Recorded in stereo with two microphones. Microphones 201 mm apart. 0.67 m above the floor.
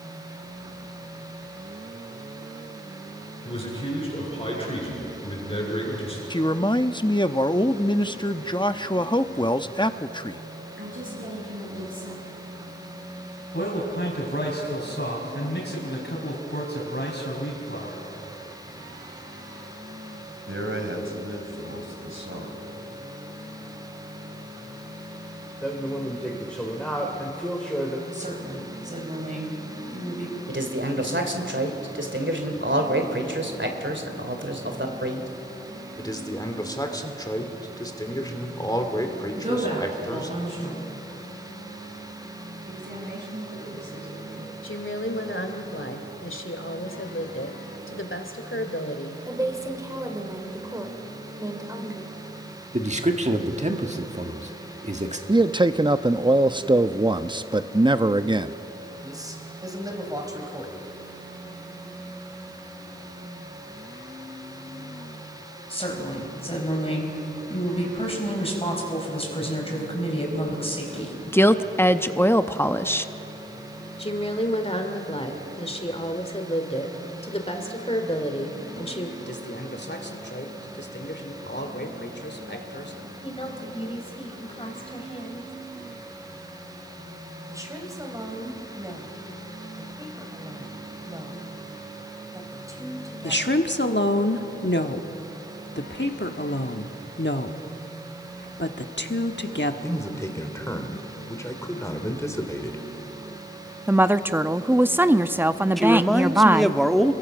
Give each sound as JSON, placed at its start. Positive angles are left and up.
{"t": 3.5, "sound": "a man speaking", "side_deg": 25, "distance_m": 7.5}
{"t": 6.3, "sound": "a man speaking", "side_deg": 20, "distance_m": 0.7}
{"t": 10.8, "sound": "a woman speaking", "side_deg": -70, "distance_m": 9.5}
{"t": 13.5, "sound": "a man speaking", "side_deg": 55, "distance_m": 4.0}
{"t": 20.5, "sound": "a man speaking", "side_deg": -70, "distance_m": 3.5}
{"t": 25.6, "sound": "a man speaking", "side_deg": 5, "distance_m": 2.0}
{"t": 28.1, "sound": "a woman speaking", "side_deg": -35, "distance_m": 4.5}
{"t": 30.5, "sound": "a man speaking", "side_deg": -65, "distance_m": 2.5}
{"t": 36.0, "sound": "a man speaking", "side_deg": 20, "distance_m": 2.0}
{"t": 39.4, "sound": "a woman speaking", "side_deg": -30, "distance_m": 8.0}
{"t": 42.6, "sound": "a woman speaking", "side_deg": -55, "distance_m": 6.0}
{"t": 44.6, "sound": "a woman speaking", "side_deg": 70, "distance_m": 2.0}
{"t": 49.3, "sound": "a woman speaking", "side_deg": -15, "distance_m": 2.5}
{"t": 52.7, "sound": "a man speaking", "side_deg": -35, "distance_m": 1.6}
{"t": 55.3, "sound": "a man speaking", "side_deg": -20, "distance_m": 0.5}
{"t": 59.0, "sound": "a man speaking", "side_deg": -15, "distance_m": 3.5}
{"t": 65.7, "sound": "a woman speaking", "side_deg": 30, "distance_m": 4.5}
{"t": 71.3, "sound": "a woman speaking", "side_deg": 10, "distance_m": 0.7}
{"t": 74.0, "sound": "a woman speaking", "side_deg": 30, "distance_m": 2.0}
{"t": 79.2, "sound": "a man speaking", "side_deg": 55, "distance_m": 2.5}
{"t": 83.2, "sound": "a woman speaking", "side_deg": 25, "distance_m": 3.5}
{"t": 87.5, "sound": "a woman speaking", "side_deg": -15, "distance_m": 3.0}
{"t": 93.2, "sound": "a woman speaking", "side_deg": 60, "distance_m": 1.2}
{"t": 99.8, "sound": "a man speaking", "side_deg": 15, "distance_m": 2.0}
{"t": 103.9, "sound": "a woman speaking", "side_deg": -10, "distance_m": 0.6}
{"t": 105.8, "sound": "a man speaking", "side_deg": 0, "distance_m": 1.0}